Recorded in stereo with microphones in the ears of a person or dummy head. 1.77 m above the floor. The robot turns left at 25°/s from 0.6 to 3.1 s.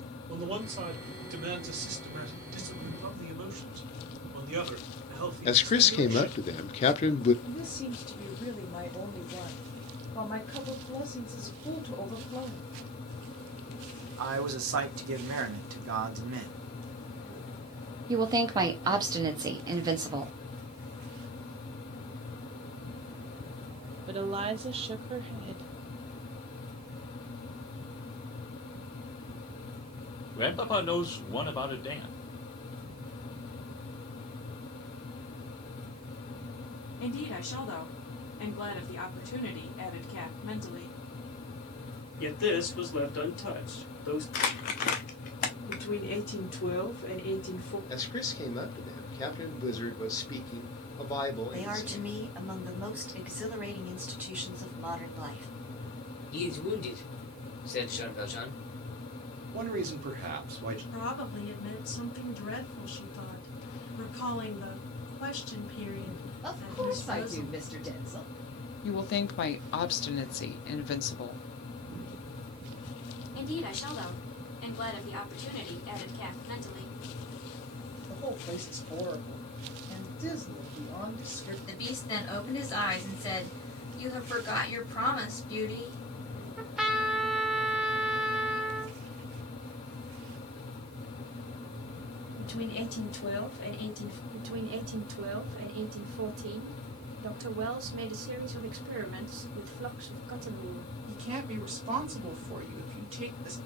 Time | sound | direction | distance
0.3 | a man speaking | 35° right | 1.6 m
5.5 | a man speaking | 35° left (ahead or behind) | 0.6 m
7.4 | a woman speaking | 20° left (ahead or behind) | 1.3 m
14.2 | a man speaking | 75° right (ahead or behind) | 1.1 m
18.1 | a woman speaking | 25° right (ahead or behind) | 0.7 m
24.1 | a woman speaking | 35° right (ahead or behind) | 0.6 m
30.4 | a man speaking | 20° left (ahead or behind) | 1.0 m
37.0 | a woman speaking | 70° left (ahead or behind) | 1.2 m
42.2 | a man speaking | 90° left | 2 m
44.4 | crumpling | 35° left (ahead or behind) | 0.6 m
45.7 | a woman speaking | 50° left (ahead or behind) | 1.5 m
47.9 | a man speaking | 20° left (ahead or behind) | 1.1 m
51.5 | a woman speaking | 5° right (ahead or behind) | 1.7 m
56.3 | a man speaking | 50° left (ahead or behind) | 1.9 m
59.5 | a man speaking | 45° right (ahead or behind) | 1.2 m
60.9 | a woman speaking | 70° left (ahead or behind) | 2 m
66.4 | a woman speaking | centre (ahead or behind) | 0.7 m
68.8 | a woman speaking | 55° left (ahead or behind) | 0.6 m
73.3 | a woman speaking | 75° left (ahead or behind) | 2 m
78.1 | a woman speaking | 15° left (ahead or behind) | 1.8 m
81.7 | a woman speaking | 30° left (ahead or behind) | 2.5 m
86.6 | a trumpet | 5° right (ahead or behind) | 0.6 m
92.4 | a woman speaking | 60° left (ahead or behind) | 2 m
94.3 | a woman speaking | 75° right (ahead or behind) | 1.2 m
101.1 | a woman speaking | 30° right (ahead or behind) | 1.6 m